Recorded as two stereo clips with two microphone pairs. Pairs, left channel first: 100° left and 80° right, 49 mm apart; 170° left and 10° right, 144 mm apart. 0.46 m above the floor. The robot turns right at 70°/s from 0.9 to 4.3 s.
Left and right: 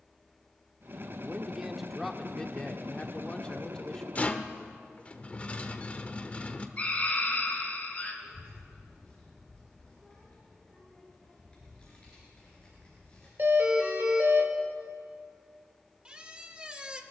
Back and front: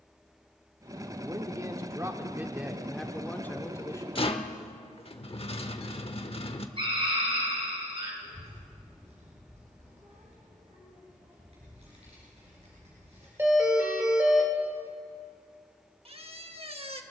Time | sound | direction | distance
1.2 | a man speaking | 40° right | 1.1 m
4.2 | a rattle | 140° left | 0.8 m
6.8 | a scream | 40° left | 5.5 m
8.2 | a child speaking | 30° left | 4.5 m
13.4 | a doorbell | 80° right | 2.5 m
16.1 | a squeak | 20° right | 0.9 m